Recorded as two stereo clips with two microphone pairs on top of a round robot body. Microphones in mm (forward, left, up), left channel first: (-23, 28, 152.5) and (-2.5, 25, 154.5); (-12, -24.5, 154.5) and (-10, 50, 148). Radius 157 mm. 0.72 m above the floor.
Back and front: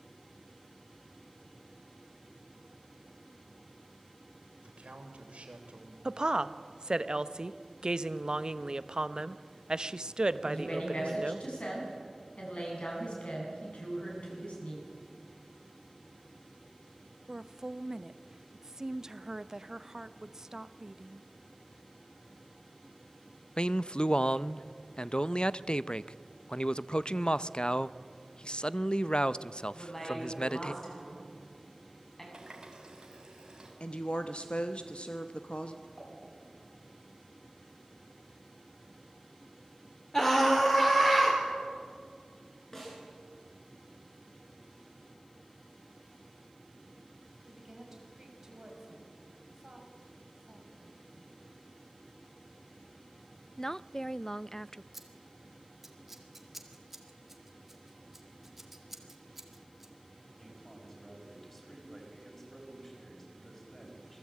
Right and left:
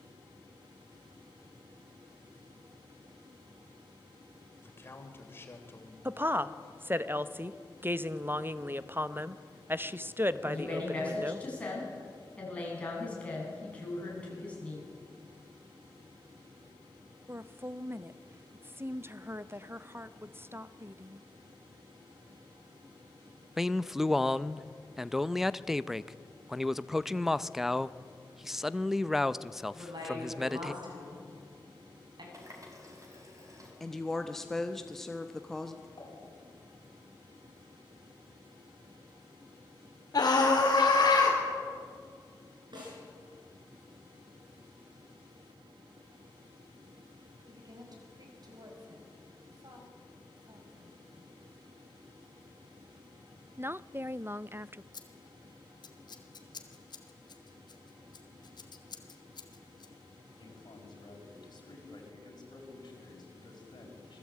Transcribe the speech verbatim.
The Count of Chateau. Papa, said Elsie, gazing longingly upon them as she stood by the open window. To send, and laying down his pen, he drew her to his knee. For a full minute, it seemed to her that her heart would stop beating. Rain flew on, and only at daybreak, when he was approaching Moscow, he suddenly roused himself from his meditation. And you are disposed to serve the cause? Not very long after.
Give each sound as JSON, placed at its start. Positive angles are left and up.
{"t": 4.6, "sound": "a man speaking", "azimuth_deg": -30, "distance_m": 3.0}
{"t": 6.0, "sound": "a woman speaking", "azimuth_deg": 40, "distance_m": 1.0}
{"t": 10.4, "sound": "a woman speaking", "azimuth_deg": -165, "distance_m": 8.5}
{"t": 17.3, "sound": "a woman speaking", "azimuth_deg": 55, "distance_m": 1.1}
{"t": 23.6, "sound": "a man speaking", "azimuth_deg": 170, "distance_m": 0.8}
{"t": 29.7, "sound": "a woman speaking", "azimuth_deg": 100, "distance_m": 8.5}
{"t": 32.3, "sound": "a running tap", "azimuth_deg": 45, "distance_m": 4.0}
{"t": 33.8, "sound": "a woman speaking", "azimuth_deg": 180, "distance_m": 1.2}
{"t": 36.0, "sound": "a pop", "azimuth_deg": -125, "distance_m": 7.5}
{"t": 40.1, "sound": "a scream", "azimuth_deg": -120, "distance_m": 3.5}
{"t": 42.7, "sound": "a snare drum", "azimuth_deg": 100, "distance_m": 9.5}
{"t": 47.5, "sound": "a woman speaking", "azimuth_deg": 60, "distance_m": 5.5}
{"t": 53.6, "sound": "a woman speaking", "azimuth_deg": 125, "distance_m": 0.6}
{"t": 54.9, "sound": "scissors", "azimuth_deg": -90, "distance_m": 2.0}
{"t": 60.4, "sound": "a man speaking", "azimuth_deg": -110, "distance_m": 5.5}